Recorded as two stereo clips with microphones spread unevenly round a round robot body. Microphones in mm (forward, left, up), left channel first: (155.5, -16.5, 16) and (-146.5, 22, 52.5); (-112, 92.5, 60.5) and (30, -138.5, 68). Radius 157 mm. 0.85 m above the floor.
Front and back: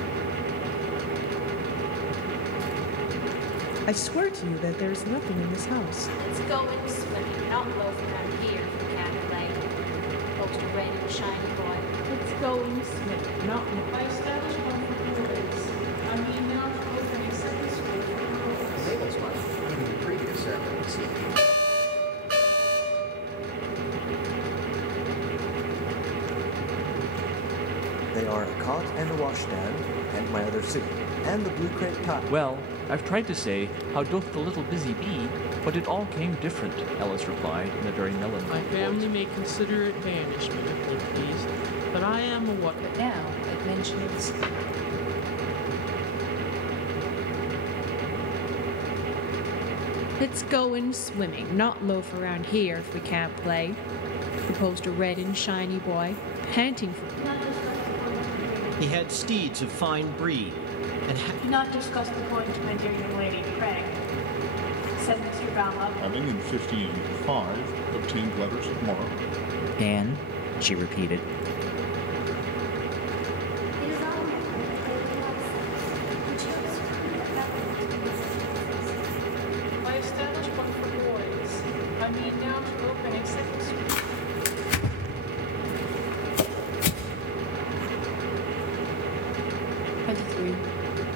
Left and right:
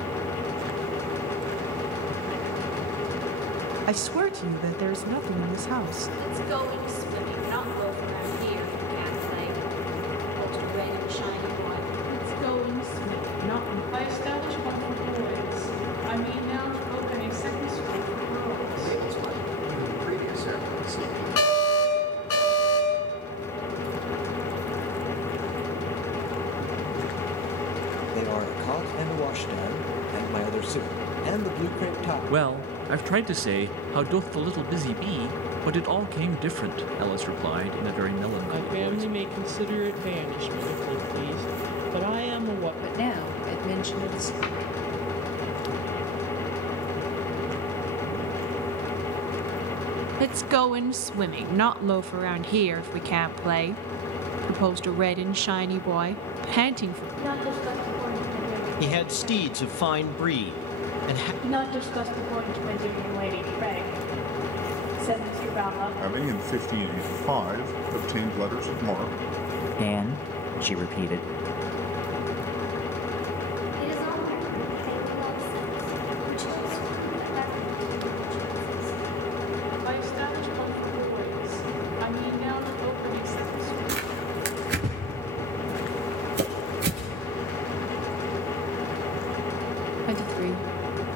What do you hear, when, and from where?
3.9 s a woman speaking: 60° right, 0.8 m
6.2 s a woman speaking: 20° right, 3 m
12.1 s a woman speaking: 85° left, 1.3 m
13.9 s a woman speaking: 145° right, 7 m
18.8 s a man speaking: 100° right, 4 m
21.4 s an alarm: 125° left, 8 m
28.1 s a man speaking: 65° left, 1.1 m
32.3 s a man speaking: 95° right, 0.6 m
38.5 s a woman speaking: straight ahead, 0.8 m
42.8 s a woman speaking: 175° right, 1.7 m
44.4 s a cupboard door: 90° left, 3 m
50.2 s a woman speaking: 65° right, 0.5 m
57.1 s a woman speaking: 140° right, 3 m
58.8 s a man speaking: 130° left, 0.8 m
61.4 s a woman speaking: 15° left, 2 m
66.0 s a man speaking: 125° right, 0.9 m
69.7 s a man speaking: 40° left, 0.5 m
73.8 s a woman speaking: 135° left, 7 m
79.8 s a woman speaking: 10° right, 3 m
83.9 s tearing paper: 5° right, 2 m
90.1 s a woman speaking: 115° right, 1.9 m